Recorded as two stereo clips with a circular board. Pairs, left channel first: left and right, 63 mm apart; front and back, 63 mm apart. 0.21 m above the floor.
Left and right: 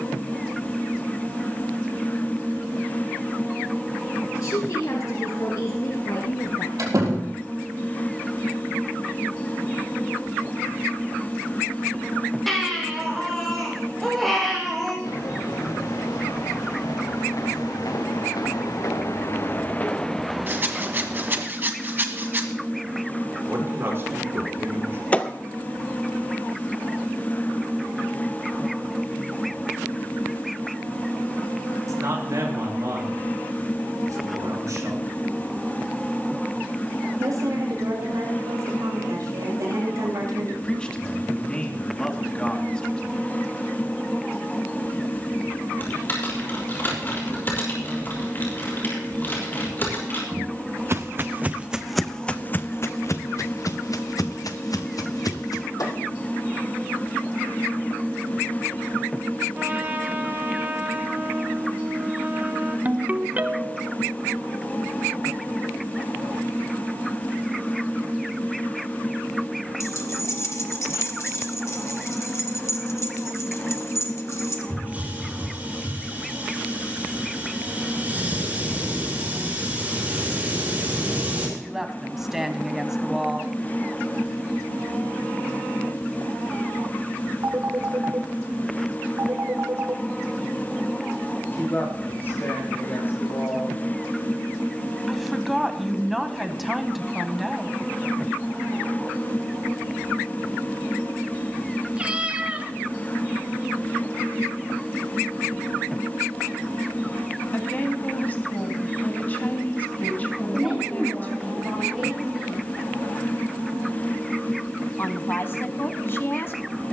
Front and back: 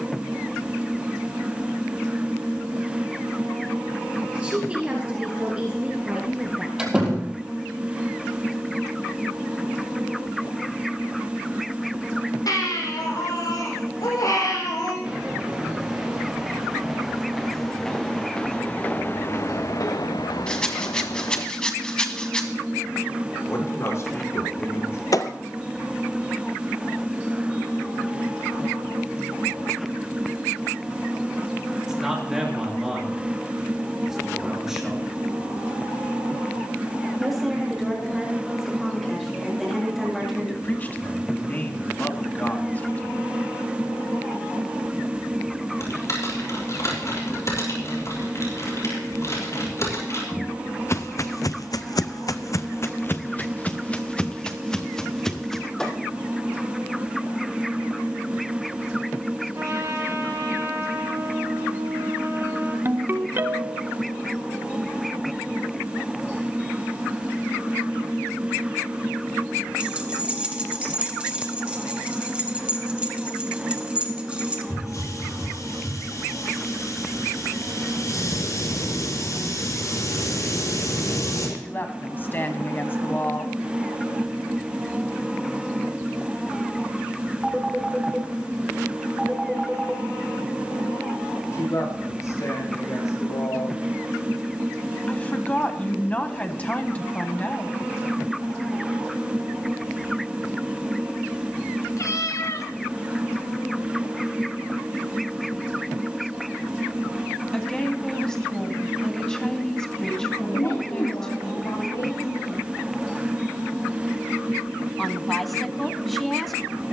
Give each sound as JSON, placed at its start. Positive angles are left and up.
{"t": 4.3, "sound": "a woman speaking", "azimuth_deg": 110, "distance_m": 3.0}
{"t": 6.8, "sound": "a door slam", "azimuth_deg": -105, "distance_m": 5.0}
{"t": 12.5, "sound": "a baby crying", "azimuth_deg": 5, "distance_m": 7.0}
{"t": 15.0, "sound": "footsteps", "azimuth_deg": 100, "distance_m": 5.0}
{"t": 20.5, "sound": "a rattle", "azimuth_deg": -70, "distance_m": 1.6}
{"t": 23.5, "sound": "a man speaking", "azimuth_deg": -45, "distance_m": 7.5}
{"t": 25.1, "sound": "a thud", "azimuth_deg": 25, "distance_m": 0.8}
{"t": 31.9, "sound": "a man speaking", "azimuth_deg": -100, "distance_m": 3.0}
{"t": 37.2, "sound": "a woman speaking", "azimuth_deg": -95, "distance_m": 7.0}
{"t": 40.6, "sound": "a man speaking", "azimuth_deg": 30, "distance_m": 1.9}
{"t": 45.8, "sound": "typing on a keyboard", "azimuth_deg": 35, "distance_m": 5.5}
{"t": 50.3, "sound": "footsteps", "azimuth_deg": -55, "distance_m": 1.2}
{"t": 55.8, "sound": "a thud", "azimuth_deg": 80, "distance_m": 2.5}
{"t": 59.5, "sound": "a trumpet", "azimuth_deg": -145, "distance_m": 3.0}
{"t": 62.9, "sound": "a ringtone", "azimuth_deg": -140, "distance_m": 0.7}
{"t": 69.8, "sound": "keys jangling", "azimuth_deg": 110, "distance_m": 1.6}
{"t": 74.7, "sound": "a hiss", "azimuth_deg": -25, "distance_m": 6.0}
{"t": 81.6, "sound": "a woman speaking", "azimuth_deg": -10, "distance_m": 1.3}
{"t": 87.4, "sound": "a phone ringing", "azimuth_deg": -95, "distance_m": 1.2}
{"t": 91.5, "sound": "a woman speaking", "azimuth_deg": 35, "distance_m": 9.5}
{"t": 95.1, "sound": "a woman speaking", "azimuth_deg": -5, "distance_m": 1.3}
{"t": 102.0, "sound": "a cat meowing", "azimuth_deg": -20, "distance_m": 1.2}
{"t": 107.5, "sound": "a woman speaking", "azimuth_deg": 70, "distance_m": 1.8}
{"t": 110.5, "sound": "a woman speaking", "azimuth_deg": -10, "distance_m": 3.5}
{"t": 115.0, "sound": "a woman speaking", "azimuth_deg": 85, "distance_m": 1.2}